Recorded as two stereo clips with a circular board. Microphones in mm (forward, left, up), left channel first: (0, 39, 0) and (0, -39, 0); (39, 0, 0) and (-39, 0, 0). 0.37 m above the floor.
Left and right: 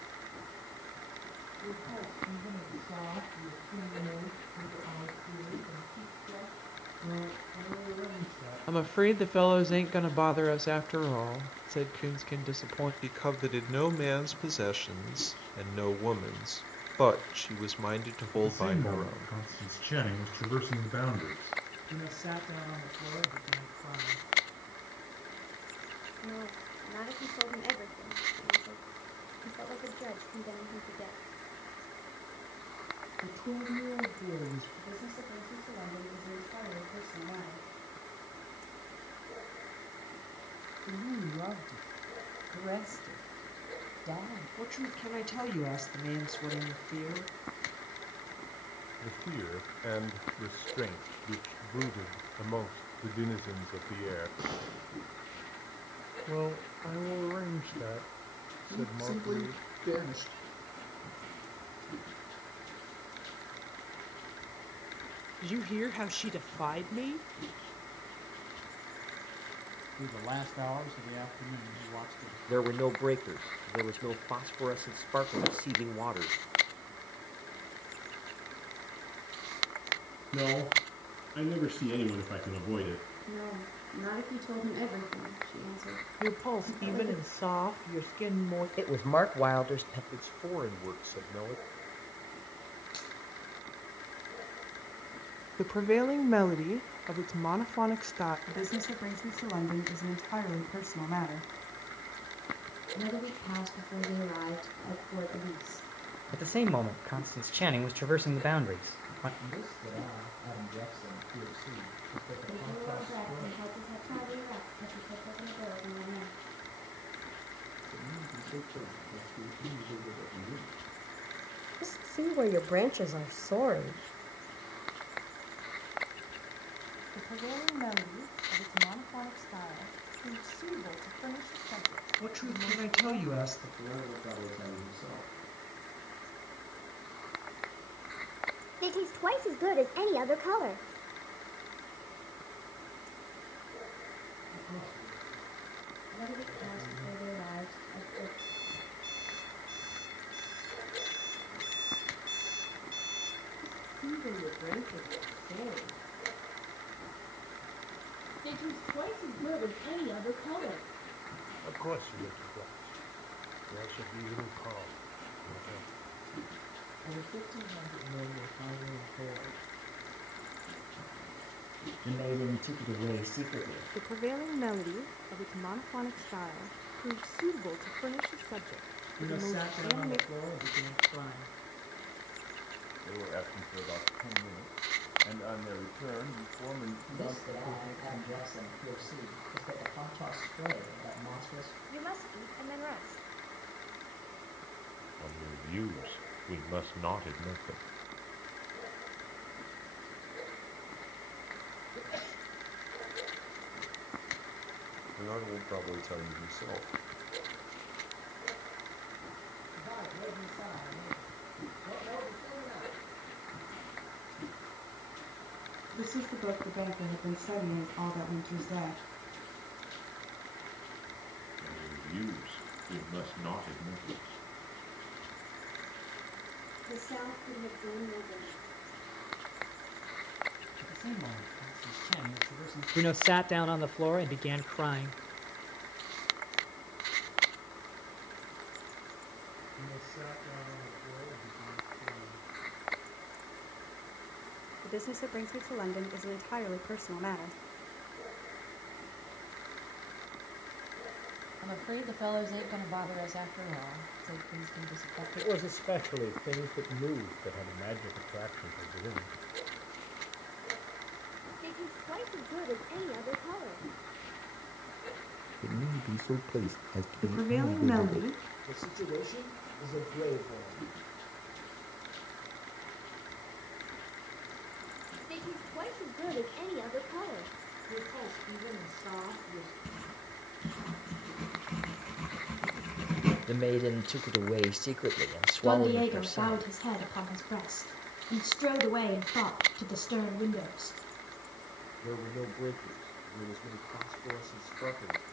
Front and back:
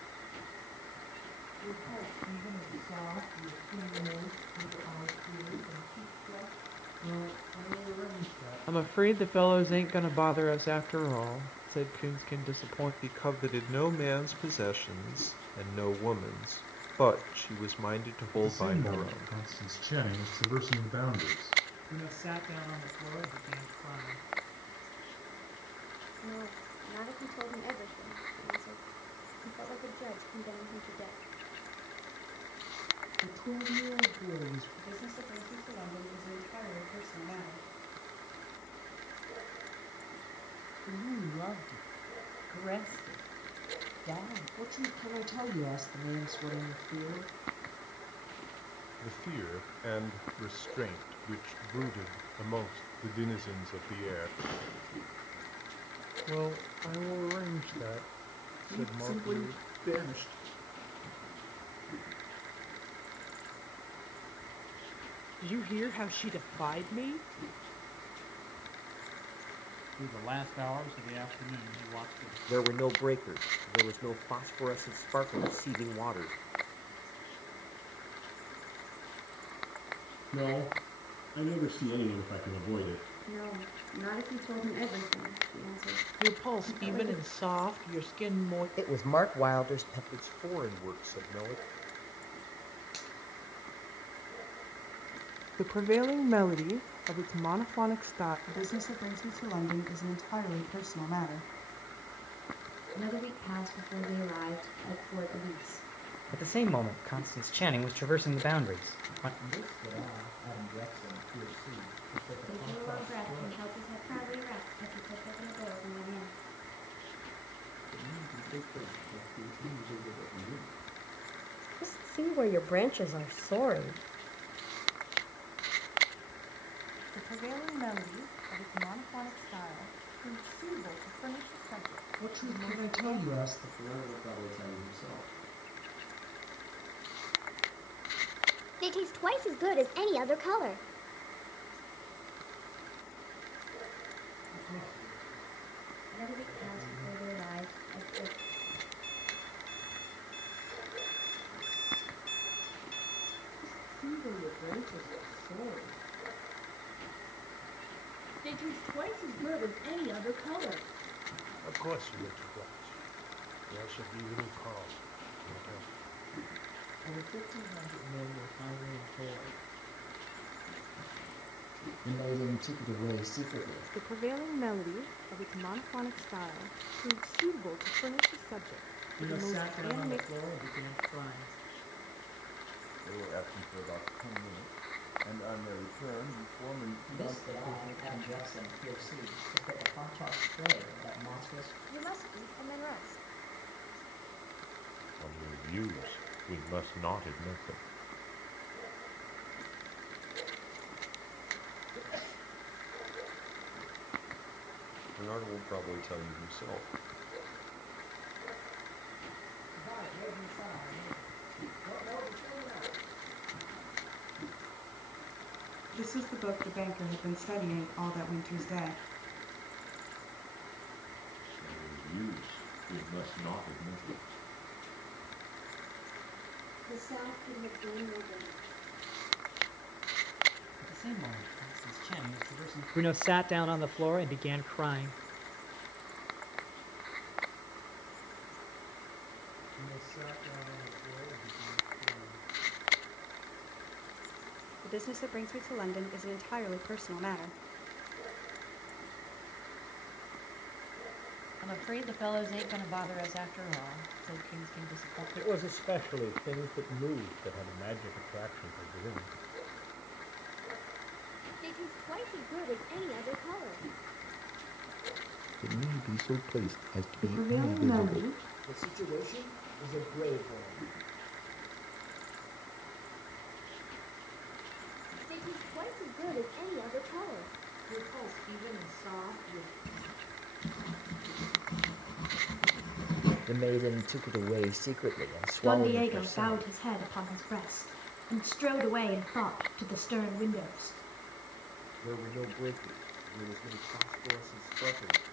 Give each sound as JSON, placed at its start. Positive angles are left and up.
{"t": 1.6, "sound": "a woman speaking", "azimuth_deg": -45, "distance_m": 10.0}
{"t": 7.0, "sound": "a man speaking", "azimuth_deg": -75, "distance_m": 5.5}
{"t": 8.7, "sound": "a woman speaking", "azimuth_deg": 20, "distance_m": 0.8}
{"t": 13.0, "sound": "a man speaking", "azimuth_deg": -10, "distance_m": 0.9}
{"t": 18.3, "sound": "a man speaking", "azimuth_deg": 150, "distance_m": 4.0}
{"t": 21.9, "sound": "a man speaking", "azimuth_deg": -120, "distance_m": 4.0}
{"t": 26.2, "sound": "a woman speaking", "azimuth_deg": 35, "distance_m": 1.8}
{"t": 33.2, "sound": "a woman speaking", "azimuth_deg": -140, "distance_m": 3.0}
{"t": 34.8, "sound": "a woman speaking", "azimuth_deg": -95, "distance_m": 9.5}
{"t": 40.9, "sound": "a woman speaking", "azimuth_deg": -65, "distance_m": 2.0}
{"t": 44.6, "sound": "a woman speaking", "azimuth_deg": 170, "distance_m": 3.5}
{"t": 49.0, "sound": "a man speaking", "azimuth_deg": 70, "distance_m": 1.0}
{"t": 54.4, "sound": "a gunshot", "azimuth_deg": -70, "distance_m": 5.5}
{"t": 56.3, "sound": "a man speaking", "azimuth_deg": -135, "distance_m": 0.9}
{"t": 58.7, "sound": "a woman speaking", "azimuth_deg": -115, "distance_m": 3.5}
{"t": 65.4, "sound": "a woman speaking", "azimuth_deg": -15, "distance_m": 0.8}
{"t": 70.0, "sound": "a man speaking", "azimuth_deg": -110, "distance_m": 2.0}
{"t": 72.5, "sound": "a man speaking", "azimuth_deg": -35, "distance_m": 0.9}
{"t": 75.3, "sound": "a thud", "azimuth_deg": -5, "distance_m": 3.0}
{"t": 80.3, "sound": "a man speaking", "azimuth_deg": -5, "distance_m": 3.5}
{"t": 83.3, "sound": "a woman speaking", "azimuth_deg": -60, "distance_m": 4.5}
{"t": 86.2, "sound": "a woman speaking", "azimuth_deg": 80, "distance_m": 1.3}
{"t": 88.8, "sound": "a woman speaking", "azimuth_deg": 35, "distance_m": 1.2}
{"t": 90.1, "sound": "a man speaking", "azimuth_deg": -140, "distance_m": 1.2}
{"t": 92.9, "sound": "a finger snap", "azimuth_deg": 90, "distance_m": 6.5}
{"t": 95.6, "sound": "a woman speaking", "azimuth_deg": 170, "distance_m": 0.8}
{"t": 98.5, "sound": "a woman speaking", "azimuth_deg": 35, "distance_m": 2.5}
{"t": 103.0, "sound": "a woman speaking", "azimuth_deg": 55, "distance_m": 4.5}
{"t": 106.3, "sound": "a man speaking", "azimuth_deg": -45, "distance_m": 1.4}
{"t": 109.4, "sound": "a man speaking", "azimuth_deg": -65, "distance_m": 6.0}
{"t": 112.5, "sound": "a woman speaking", "azimuth_deg": -85, "distance_m": 5.0}
{"t": 117.9, "sound": "a man speaking", "azimuth_deg": -60, "distance_m": 7.5}
{"t": 121.8, "sound": "a woman speaking", "azimuth_deg": -50, "distance_m": 1.3}
{"t": 127.2, "sound": "a woman speaking", "azimuth_deg": 65, "distance_m": 2.5}
{"t": 132.2, "sound": "a woman speaking", "azimuth_deg": -175, "distance_m": 4.0}
{"t": 133.8, "sound": "a man speaking", "azimuth_deg": -95, "distance_m": 9.0}
{"t": 138.8, "sound": "a woman speaking", "azimuth_deg": -100, "distance_m": 1.1}
{"t": 144.5, "sound": "a man speaking", "azimuth_deg": -100, "distance_m": 9.0}
{"t": 146.1, "sound": "a woman speaking", "azimuth_deg": 105, "distance_m": 7.0}
{"t": 148.4, "sound": "an alarm clock", "azimuth_deg": -75, "distance_m": 5.5}
{"t": 153.6, "sound": "a woman speaking", "azimuth_deg": 30, "distance_m": 5.0}
{"t": 158.4, "sound": "a woman speaking", "azimuth_deg": 100, "distance_m": 4.5}
{"t": 161.6, "sound": "a man speaking", "azimuth_deg": 70, "distance_m": 1.5}
{"t": 167.0, "sound": "a woman speaking", "azimuth_deg": -90, "distance_m": 6.0}
{"t": 172.1, "sound": "a man speaking", "azimuth_deg": -35, "distance_m": 3.0}
{"t": 173.9, "sound": "a woman speaking", "azimuth_deg": -135, "distance_m": 0.9}
{"t": 179.2, "sound": "a man speaking", "azimuth_deg": 50, "distance_m": 5.5}
{"t": 183.1, "sound": "a man speaking", "azimuth_deg": 25, "distance_m": 1.9}
{"t": 187.1, "sound": "a man speaking", "azimuth_deg": -85, "distance_m": 9.0}
{"t": 191.9, "sound": "a woman speaking", "azimuth_deg": -35, "distance_m": 1.9}
{"t": 195.2, "sound": "a man speaking", "azimuth_deg": -40, "distance_m": 1.1}
{"t": 201.9, "sound": "a sneeze", "azimuth_deg": 125, "distance_m": 7.5}
{"t": 205.2, "sound": "a man speaking", "azimuth_deg": -70, "distance_m": 2.0}
{"t": 209.8, "sound": "a man speaking", "azimuth_deg": -50, "distance_m": 8.5}
{"t": 216.0, "sound": "a woman speaking", "azimuth_deg": -80, "distance_m": 4.5}
{"t": 221.6, "sound": "a man speaking", "azimuth_deg": -10, "distance_m": 5.5}
{"t": 226.9, "sound": "a woman speaking", "azimuth_deg": 145, "distance_m": 6.0}
{"t": 230.8, "sound": "a man speaking", "azimuth_deg": 100, "distance_m": 4.0}
{"t": 232.9, "sound": "a man speaking", "azimuth_deg": 140, "distance_m": 0.8}
{"t": 239.8, "sound": "a man speaking", "azimuth_deg": -40, "distance_m": 6.5}
{"t": 244.8, "sound": "a woman speaking", "azimuth_deg": 70, "distance_m": 1.2}
{"t": 251.6, "sound": "a woman speaking", "azimuth_deg": -75, "distance_m": 2.0}
{"t": 255.3, "sound": "a man speaking", "azimuth_deg": 50, "distance_m": 1.3}
{"t": 261.6, "sound": "a woman speaking", "azimuth_deg": -110, "distance_m": 1.1}
{"t": 265.6, "sound": "a man speaking", "azimuth_deg": -65, "distance_m": 1.0}
{"t": 267.2, "sound": "a woman speaking", "azimuth_deg": -175, "distance_m": 3.5}
{"t": 268.7, "sound": "a man speaking", "azimuth_deg": 50, "distance_m": 6.0}
{"t": 275.3, "sound": "a woman speaking", "azimuth_deg": -170, "distance_m": 1.7}
{"t": 277.9, "sound": "a woman speaking", "azimuth_deg": -125, "distance_m": 4.5}
{"t": 279.9, "sound": "writing", "azimuth_deg": -10, "distance_m": 3.5}
{"t": 283.5, "sound": "a man speaking", "azimuth_deg": -165, "distance_m": 1.0}
{"t": 285.6, "sound": "a woman speaking", "azimuth_deg": 70, "distance_m": 4.0}
{"t": 292.0, "sound": "a man speaking", "azimuth_deg": 125, "distance_m": 5.0}